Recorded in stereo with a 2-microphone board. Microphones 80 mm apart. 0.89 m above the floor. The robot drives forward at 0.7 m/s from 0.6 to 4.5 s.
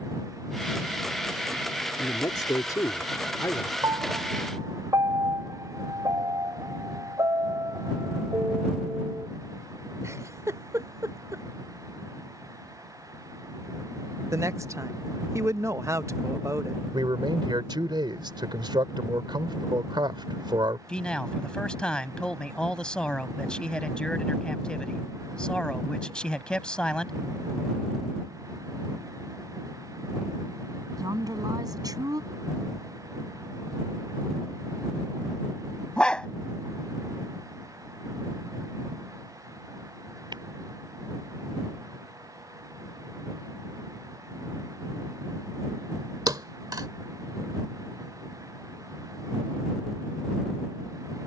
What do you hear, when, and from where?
2.0 s a man speaking: 55° left (ahead or behind); by 3.7 s 40° left (ahead or behind)
3.8 s a piano: 65° right (ahead or behind); by 9.3 s 50° right (ahead or behind)
10.0 s a giggle: 40° right (ahead or behind)
14.3 s a woman speaking: 40° right (ahead or behind)
16.9 s a man speaking: 75° right (ahead or behind)
20.9 s a man speaking: 10° left (ahead or behind)
31.0 s a woman speaking: 55° right (ahead or behind)
36.0 s a dog barking: 10° left (ahead or behind)
40.3 s tapping: 70° right (ahead or behind)
46.3 s a thud: 55° right (ahead or behind)